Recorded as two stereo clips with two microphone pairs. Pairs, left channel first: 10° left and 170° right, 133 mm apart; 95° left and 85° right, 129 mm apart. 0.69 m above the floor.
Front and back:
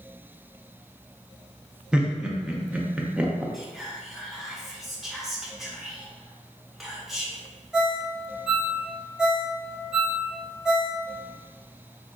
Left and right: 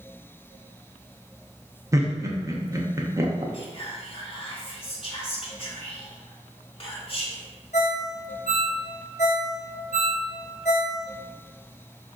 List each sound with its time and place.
1.9 s laughter: 95° right, 0.6 m
3.5 s whispering: 105° left, 1.1 m
7.7 s a ringtone: 105° left, 0.7 m